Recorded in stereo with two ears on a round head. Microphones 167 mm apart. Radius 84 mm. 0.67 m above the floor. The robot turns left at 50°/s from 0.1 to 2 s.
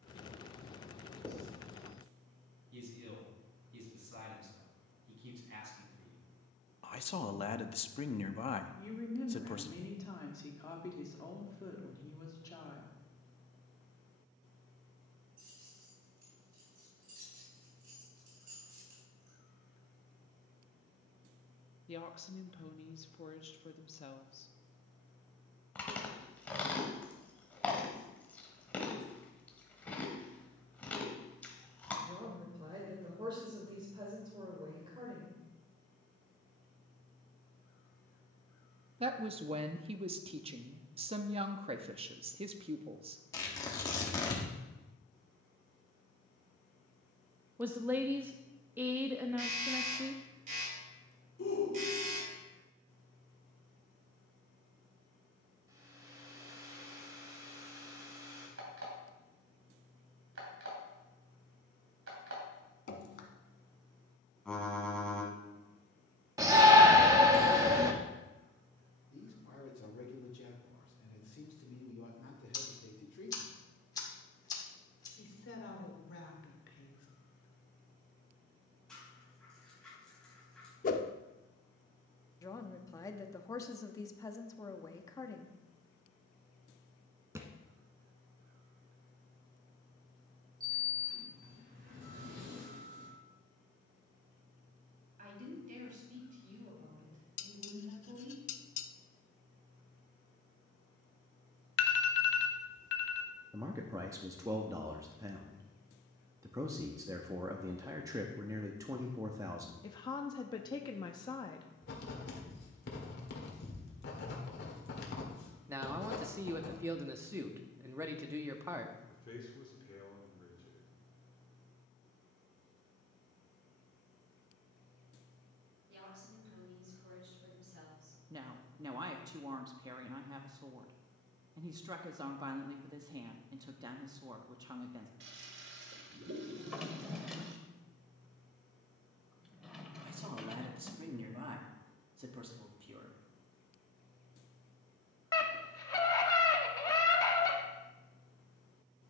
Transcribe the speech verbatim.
I saw a lad at the spring nearby, said Percival. That was when he was teaching some young crayfishes, his pupils. Was the ladies' aid announced the next week? These pirates are regular jaguars, and it seems to me we ought not to hesitate to treat them. He set out at a rapid pace. John replied that the horses of these peasants were away carting. I didn't dare speak to you about it. You wouldn't have believed me. The market price was twelve dollars a pound. The proceeds, therefore, of the entire trip were nearly twenty-four thousand dollars. If Hans had but taken my side. Now, I want to see you at the field in a suit, and ready to do your part. The face was pale and rigid. The oxen and ponies foraged for themselves. Now, now I have two arms, Perry, and I have a sword. And he struck his arm violently with his hand, and took down his sword, which hung against it. I saw a lad at the spring nearby, said Percival the Pure.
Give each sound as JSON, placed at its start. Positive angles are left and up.
{"t": 1.2, "sound": "writing", "side_deg": 10, "distance_m": 2.5}
{"t": 2.7, "sound": "a man speaking", "side_deg": -70, "distance_m": 5.0}
{"t": 6.8, "sound": "a man speaking", "side_deg": 35, "distance_m": 0.6}
{"t": 8.8, "sound": "a woman speaking", "side_deg": 20, "distance_m": 1.7}
{"t": 15.4, "sound": "keys jangling", "side_deg": -45, "distance_m": 3.5}
{"t": 21.9, "sound": "a woman speaking", "side_deg": 35, "distance_m": 0.5}
{"t": 25.8, "sound": "chewing", "side_deg": 10, "distance_m": 1.2}
{"t": 32.0, "sound": "a woman speaking", "side_deg": -25, "distance_m": 1.9}
{"t": 39.0, "sound": "a woman speaking", "side_deg": -30, "distance_m": 0.6}
{"t": 43.3, "sound": "tearing paper", "side_deg": 20, "distance_m": 1.6}
{"t": 47.6, "sound": "a woman speaking", "side_deg": -10, "distance_m": 0.6}
{"t": 49.4, "sound": "a doorbell", "side_deg": -40, "distance_m": 3.5}
{"t": 51.4, "sound": "a shout", "side_deg": 60, "distance_m": 1.9}
{"t": 55.7, "sound": "a hair dryer", "side_deg": -20, "distance_m": 1.7}
{"t": 58.6, "sound": "an alarm clock", "side_deg": -80, "distance_m": 3.0}
{"t": 62.9, "sound": "dripping", "side_deg": 55, "distance_m": 1.3}
{"t": 64.5, "sound": "typing on a keyboard", "side_deg": 5, "distance_m": 1.7}
{"t": 66.4, "sound": "a shout", "side_deg": -20, "distance_m": 1.2}
{"t": 69.1, "sound": "a man speaking", "side_deg": 70, "distance_m": 1.8}
{"t": 72.5, "sound": "ticking", "side_deg": 20, "distance_m": 2.0}
{"t": 75.2, "sound": "a woman speaking", "side_deg": 70, "distance_m": 2.5}
{"t": 78.9, "sound": "a rattle", "side_deg": 5, "distance_m": 4.0}
{"t": 80.8, "sound": "a whoosh", "side_deg": 45, "distance_m": 0.6}
{"t": 82.4, "sound": "a woman speaking", "side_deg": 20, "distance_m": 0.8}
{"t": 87.3, "sound": "a thud", "side_deg": -15, "distance_m": 1.2}
{"t": 90.6, "sound": "a sliding door", "side_deg": -45, "distance_m": 3.5}
{"t": 95.2, "sound": "a woman speaking", "side_deg": -45, "distance_m": 3.5}
{"t": 97.4, "sound": "dishes clattering", "side_deg": 40, "distance_m": 0.6}
{"t": 101.8, "sound": "an alarm", "side_deg": 75, "distance_m": 0.9}
{"t": 103.5, "sound": "a man speaking", "side_deg": -15, "distance_m": 0.7}
{"t": 109.8, "sound": "a woman speaking", "side_deg": 25, "distance_m": 0.5}
{"t": 111.8, "sound": "writing", "side_deg": 60, "distance_m": 2.0}
{"t": 115.7, "sound": "a man speaking", "side_deg": -15, "distance_m": 0.7}
{"t": 119.1, "sound": "a man speaking", "side_deg": 25, "distance_m": 2.0}
{"t": 125.9, "sound": "a woman speaking", "side_deg": -60, "distance_m": 5.5}
{"t": 128.3, "sound": "a woman speaking", "side_deg": -20, "distance_m": 0.6}
{"t": 135.2, "sound": "a toilet flushing", "side_deg": -70, "distance_m": 1.1}
{"t": 136.6, "sound": "a drawer", "side_deg": -5, "distance_m": 1.0}
{"t": 140.0, "sound": "a man speaking", "side_deg": -30, "distance_m": 1.4}
{"t": 145.3, "sound": "a scream", "side_deg": 20, "distance_m": 1.4}